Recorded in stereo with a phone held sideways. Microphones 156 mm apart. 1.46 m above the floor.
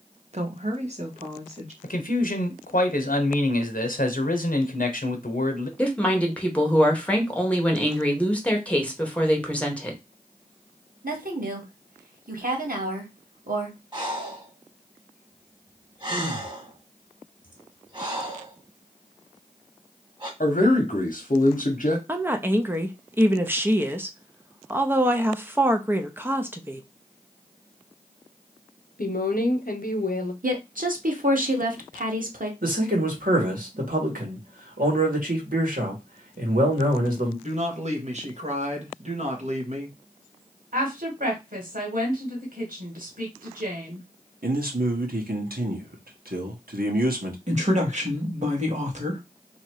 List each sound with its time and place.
0.3 s a woman speaking: 50° right (ahead or behind), 0.8 m
1.8 s a man speaking: 70° left (ahead or behind), 0.9 m
5.8 s a woman speaking: 10° left (ahead or behind), 1.2 m
11.0 s a woman speaking: 75° right (ahead or behind), 1.5 m
13.9 s breathing: 30° right (ahead or behind), 1.7 m
20.4 s a man speaking: 65° left (ahead or behind), 0.9 m
22.1 s a woman speaking: 15° right (ahead or behind), 0.5 m
29.0 s a woman speaking: 80° left, 0.8 m
30.4 s a woman speaking: 70° right (ahead or behind), 1.1 m
32.6 s a man speaking: 70° right (ahead or behind), 1.6 m
37.4 s a man speaking: 50° right (ahead or behind), 1.3 m
40.7 s a woman speaking: 70° right (ahead or behind), 1.4 m
44.4 s a man speaking: 85° right, 1.1 m
47.5 s a man speaking: 50° right (ahead or behind), 1.6 m